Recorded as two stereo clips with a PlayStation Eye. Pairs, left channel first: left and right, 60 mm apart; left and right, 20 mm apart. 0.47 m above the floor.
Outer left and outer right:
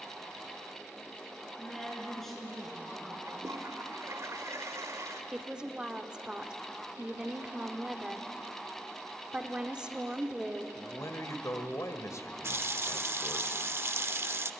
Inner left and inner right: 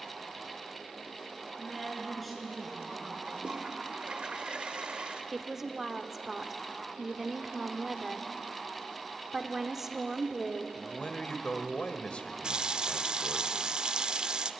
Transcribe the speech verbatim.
It was a wild spot, even in calm weather. But when a storm blew... When are you going away, Mister Green? asked George.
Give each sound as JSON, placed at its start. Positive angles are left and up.
{"t": 1.6, "sound": "a woman speaking", "side_deg": 5, "distance_m": 6.0}
{"t": 3.3, "sound": "a toilet flushing", "side_deg": -60, "distance_m": 1.4}
{"t": 5.3, "sound": "a woman speaking", "side_deg": -15, "distance_m": 1.5}
{"t": 10.8, "sound": "a man speaking", "side_deg": 60, "distance_m": 1.8}
{"t": 12.4, "sound": "a running tap", "side_deg": -45, "distance_m": 0.6}